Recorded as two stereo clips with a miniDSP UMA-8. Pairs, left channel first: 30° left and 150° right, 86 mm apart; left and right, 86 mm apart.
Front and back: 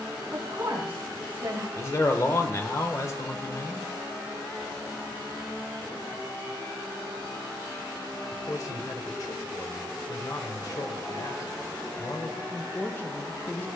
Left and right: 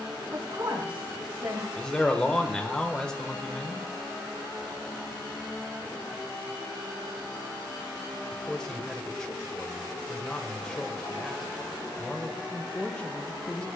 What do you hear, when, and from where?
0.3 s a woman speaking: 90° right, 4 m
1.8 s a man speaking: 15° left, 1.0 m
8.3 s a man speaking: 10° left, 1.3 m
12.5 s a woman speaking: 35° left, 1.0 m